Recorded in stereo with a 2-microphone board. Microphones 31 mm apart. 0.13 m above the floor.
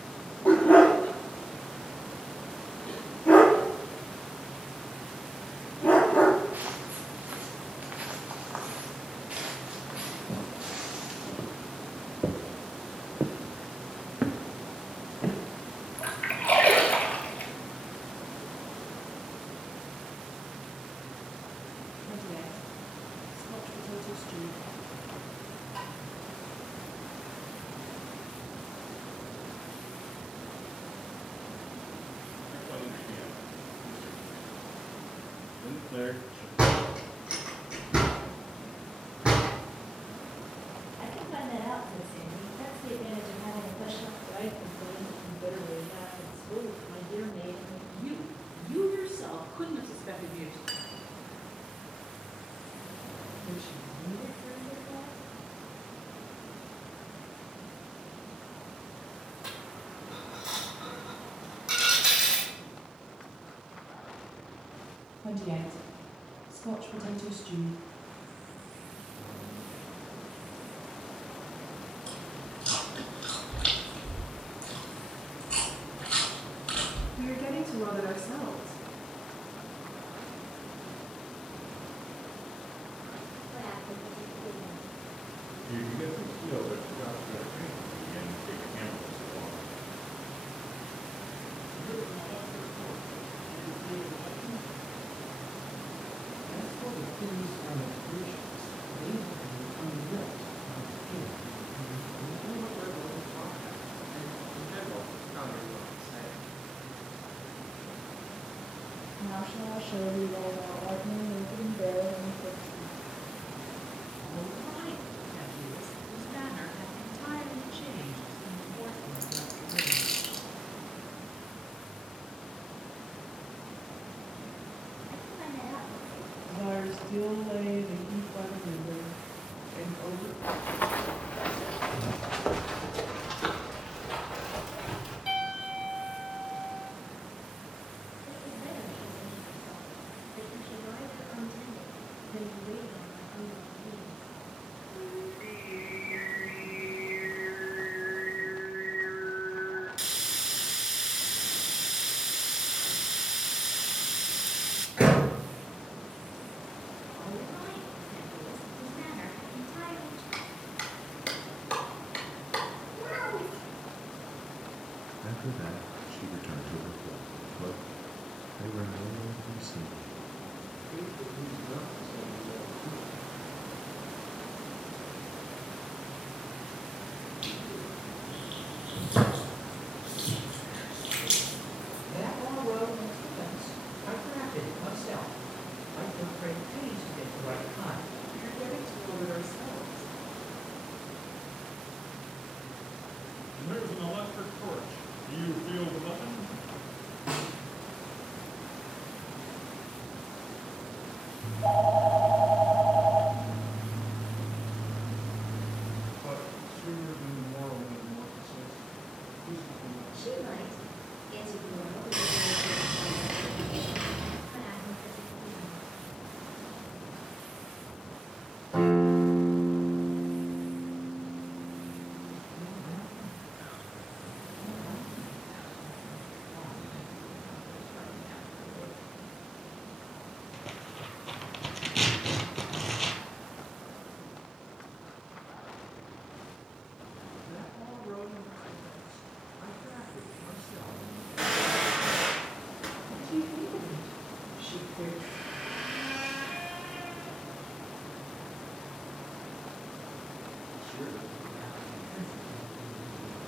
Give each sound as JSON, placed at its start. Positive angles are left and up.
{"t": 0.5, "sound": "a dog barking", "side_deg": 55, "distance_m": 1.4}
{"t": 6.5, "sound": "footsteps", "side_deg": -85, "distance_m": 1.0}
{"t": 10.3, "sound": "footsteps", "side_deg": -15, "distance_m": 3.0}
{"t": 16.0, "sound": "a splash", "side_deg": 65, "distance_m": 1.2}
{"t": 22.1, "sound": "a woman speaking", "side_deg": -20, "distance_m": 1.2}
{"t": 25.8, "sound": "tapping", "side_deg": 0, "distance_m": 2.0}
{"t": 32.5, "sound": "a man speaking", "side_deg": -30, "distance_m": 1.5}
{"t": 36.6, "sound": "a door slam", "side_deg": -35, "distance_m": 4.0}
{"t": 41.0, "sound": "a woman speaking", "side_deg": -15, "distance_m": 3.0}
{"t": 44.2, "sound": "a woman speaking", "side_deg": 30, "distance_m": 3.0}
{"t": 47.9, "sound": "a woman speaking", "side_deg": -45, "distance_m": 1.7}
{"t": 50.7, "sound": "cutlery clinking", "side_deg": 10, "distance_m": 0.9}
{"t": 53.5, "sound": "a woman speaking", "side_deg": 15, "distance_m": 2.5}
{"t": 59.4, "sound": "a dropped coin", "side_deg": -20, "distance_m": 2.5}
{"t": 65.2, "sound": "a woman speaking", "side_deg": 10, "distance_m": 3.0}
{"t": 72.1, "sound": "chewing", "side_deg": 30, "distance_m": 3.5}
{"t": 77.2, "sound": "a woman speaking", "side_deg": 25, "distance_m": 1.5}
{"t": 83.5, "sound": "a woman speaking", "side_deg": -30, "distance_m": 3.5}
{"t": 85.7, "sound": "a man speaking", "side_deg": -10, "distance_m": 1.3}
{"t": 91.7, "sound": "a man speaking", "side_deg": 50, "distance_m": 2.0}
{"t": 96.5, "sound": "a man speaking", "side_deg": 45, "distance_m": 2.0}
{"t": 102.4, "sound": "a man speaking", "side_deg": -25, "distance_m": 1.6}
{"t": 109.2, "sound": "a woman speaking", "side_deg": -10, "distance_m": 2.5}
{"t": 114.2, "sound": "a woman speaking", "side_deg": 0, "distance_m": 1.3}
{"t": 119.2, "sound": "a splash", "side_deg": 15, "distance_m": 0.7}
{"t": 125.1, "sound": "a woman speaking", "side_deg": -30, "distance_m": 2.5}
{"t": 126.5, "sound": "a woman speaking", "side_deg": -25, "distance_m": 2.0}
{"t": 130.4, "sound": "running footsteps", "side_deg": 80, "distance_m": 0.7}
{"t": 135.3, "sound": "a piano", "side_deg": -15, "distance_m": 1.6}
{"t": 138.2, "sound": "a woman speaking", "side_deg": -45, "distance_m": 1.8}
{"t": 144.9, "sound": "singing", "side_deg": 65, "distance_m": 1.4}
{"t": 150.0, "sound": "frying", "side_deg": -15, "distance_m": 0.6}
{"t": 155.0, "sound": "a door slam", "side_deg": -35, "distance_m": 1.5}
{"t": 157.2, "sound": "a woman speaking", "side_deg": -15, "distance_m": 2.0}
{"t": 160.3, "sound": "a clap", "side_deg": 40, "distance_m": 1.6}
{"t": 162.9, "sound": "a child speaking", "side_deg": -45, "distance_m": 3.0}
{"t": 165.2, "sound": "a man speaking", "side_deg": -20, "distance_m": 1.1}
{"t": 170.7, "sound": "a man speaking", "side_deg": -15, "distance_m": 3.0}
{"t": 177.4, "sound": "crushing", "side_deg": -35, "distance_m": 3.5}
{"t": 182.1, "sound": "a man speaking", "side_deg": -35, "distance_m": 3.0}
{"t": 188.3, "sound": "a woman speaking", "side_deg": 0, "distance_m": 2.5}
{"t": 193.6, "sound": "a man speaking", "side_deg": 10, "distance_m": 1.1}
{"t": 197.3, "sound": "a snare drum", "side_deg": -35, "distance_m": 2.0}
{"t": 201.4, "sound": "a phone ringing", "side_deg": 20, "distance_m": 0.7}
{"t": 206.2, "sound": "a man speaking", "side_deg": -10, "distance_m": 3.0}
{"t": 210.1, "sound": "a woman speaking", "side_deg": 30, "distance_m": 1.9}
{"t": 212.1, "sound": "sawing", "side_deg": -30, "distance_m": 0.9}
{"t": 214.5, "sound": "a woman speaking", "side_deg": 0, "distance_m": 1.6}
{"t": 218.7, "sound": "a guitar", "side_deg": -15, "distance_m": 3.5}
{"t": 222.5, "sound": "a man speaking", "side_deg": -20, "distance_m": 1.2}
{"t": 224.5, "sound": "a man speaking", "side_deg": -15, "distance_m": 2.0}
{"t": 230.5, "sound": "tearing paper", "side_deg": 5, "distance_m": 0.7}
{"t": 237.4, "sound": "a man speaking", "side_deg": 20, "distance_m": 1.2}
{"t": 241.4, "sound": "a gunshot", "side_deg": -20, "distance_m": 2.0}
{"t": 243.0, "sound": "a woman speaking", "side_deg": -30, "distance_m": 3.5}
{"t": 245.2, "sound": "a squeak", "side_deg": -5, "distance_m": 2.5}
{"t": 250.7, "sound": "a man speaking", "side_deg": -15, "distance_m": 1.4}